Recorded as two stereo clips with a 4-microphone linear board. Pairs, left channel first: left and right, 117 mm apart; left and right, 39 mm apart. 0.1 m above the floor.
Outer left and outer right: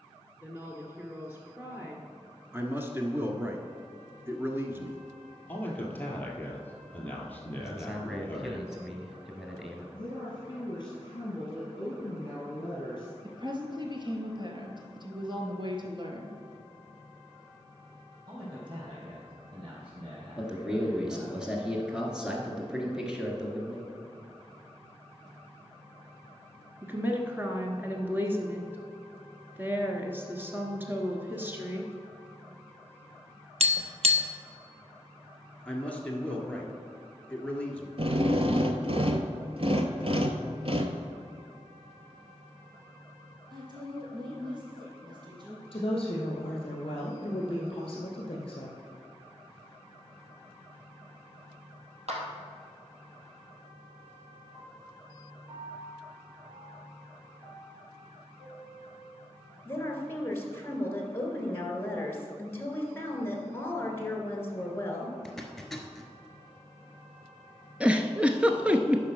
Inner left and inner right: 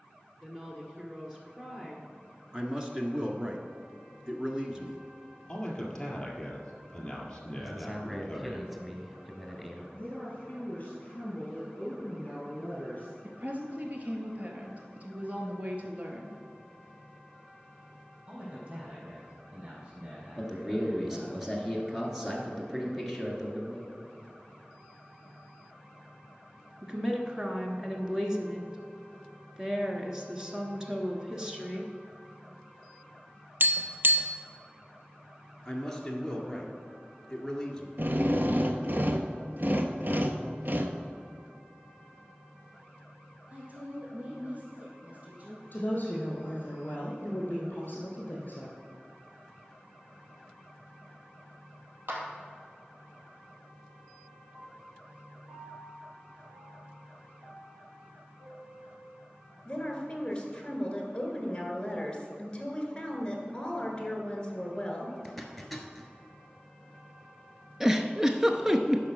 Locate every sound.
0.4 s a woman speaking: 15° right (ahead or behind), 1.3 m
2.5 s a man speaking: 20° right (ahead or behind), 1.1 m
5.5 s a man speaking: 15° left (ahead or behind), 1.8 m
7.6 s a man speaking: 5° right (ahead or behind), 1.4 m
9.9 s a woman speaking: 40° left (ahead or behind), 2.5 m
13.2 s a woman speaking: 40° right (ahead or behind), 1.5 m
18.3 s a man speaking: 40° right (ahead or behind), 3.5 m
20.4 s a man speaking: 5° right (ahead or behind), 1.8 m
26.8 s a woman speaking: 15° right (ahead or behind), 1.1 m
33.6 s tapping: 60° right (ahead or behind), 0.6 m
35.6 s a man speaking: 10° left (ahead or behind), 1.5 m
38.0 s a drill: 55° right (ahead or behind), 0.8 m
43.5 s a woman speaking: 40° right (ahead or behind), 3.5 m
45.7 s a woman speaking: 50° left (ahead or behind), 3.5 m
52.1 s a clap: 65° right (ahead or behind), 2 m
54.5 s a piano: 15° left (ahead or behind), 3 m
59.6 s a woman speaking: 20° left (ahead or behind), 1.6 m
65.2 s a zipper: centre (ahead or behind), 1.1 m
67.8 s a giggle: 10° right (ahead or behind), 0.6 m